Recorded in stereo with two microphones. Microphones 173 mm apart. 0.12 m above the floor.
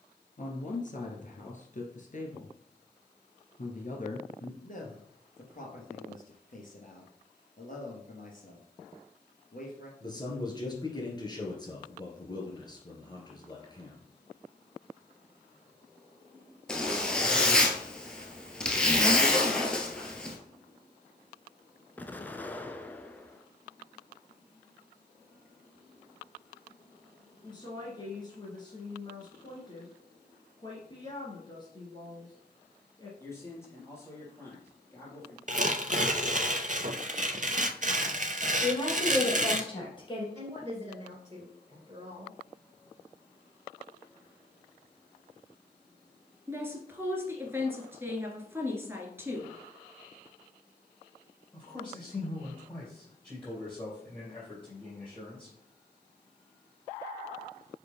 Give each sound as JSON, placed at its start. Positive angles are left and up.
{"t": 0.4, "sound": "a man speaking", "side_deg": 50, "distance_m": 1.9}
{"t": 4.6, "sound": "a man speaking", "side_deg": 50, "distance_m": 2.0}
{"t": 10.0, "sound": "a man speaking", "side_deg": 25, "distance_m": 2.5}
{"t": 16.7, "sound": "a zipper", "side_deg": 5, "distance_m": 1.3}
{"t": 22.0, "sound": "an explosion", "side_deg": 10, "distance_m": 0.6}
{"t": 27.4, "sound": "a woman speaking", "side_deg": 25, "distance_m": 1.8}
{"t": 33.2, "sound": "a man speaking", "side_deg": 15, "distance_m": 2.5}
{"t": 35.5, "sound": "tearing paper", "side_deg": -50, "distance_m": 0.5}
{"t": 38.6, "sound": "a woman speaking", "side_deg": 30, "distance_m": 3.5}
{"t": 40.4, "sound": "a woman speaking", "side_deg": -25, "distance_m": 2.0}
{"t": 46.5, "sound": "a woman speaking", "side_deg": -15, "distance_m": 1.8}
{"t": 51.5, "sound": "a man speaking", "side_deg": 10, "distance_m": 3.0}